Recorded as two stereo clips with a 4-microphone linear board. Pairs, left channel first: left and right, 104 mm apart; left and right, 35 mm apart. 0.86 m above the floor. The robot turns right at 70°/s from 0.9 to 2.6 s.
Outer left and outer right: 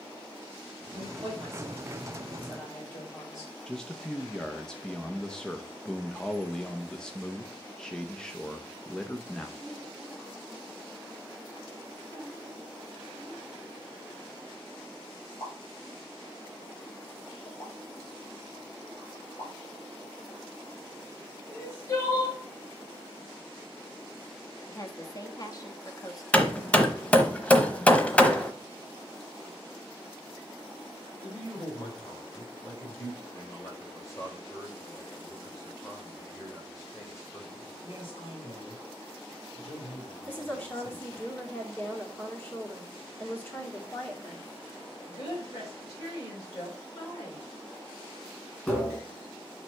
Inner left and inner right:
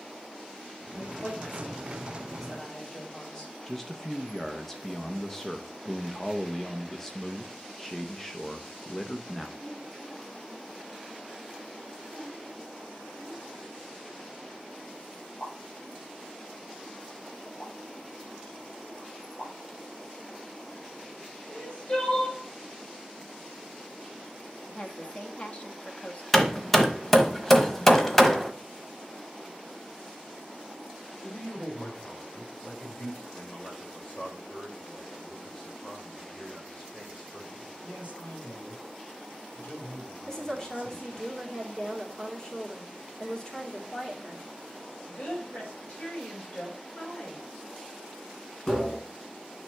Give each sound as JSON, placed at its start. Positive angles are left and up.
{"t": 0.9, "sound": "a man speaking", "side_deg": -80, "distance_m": 5.5}
{"t": 3.7, "sound": "a man speaking", "side_deg": 5, "distance_m": 0.7}
{"t": 9.6, "sound": "a woman speaking", "side_deg": 5, "distance_m": 2.0}
{"t": 15.4, "sound": "a pop", "side_deg": 40, "distance_m": 4.5}
{"t": 21.5, "sound": "crying", "side_deg": 30, "distance_m": 1.7}
{"t": 24.7, "sound": "a woman speaking", "side_deg": 35, "distance_m": 1.4}
{"t": 26.3, "sound": "hammering", "side_deg": 15, "distance_m": 1.0}
{"t": 31.2, "sound": "a man speaking", "side_deg": 35, "distance_m": 4.5}
{"t": 33.3, "sound": "a man speaking", "side_deg": 30, "distance_m": 4.0}
{"t": 37.8, "sound": "a man speaking", "side_deg": 60, "distance_m": 3.5}
{"t": 40.3, "sound": "a woman speaking", "side_deg": 20, "distance_m": 2.5}
{"t": 45.1, "sound": "a woman speaking", "side_deg": 35, "distance_m": 4.5}
{"t": 48.7, "sound": "tapping", "side_deg": 15, "distance_m": 3.0}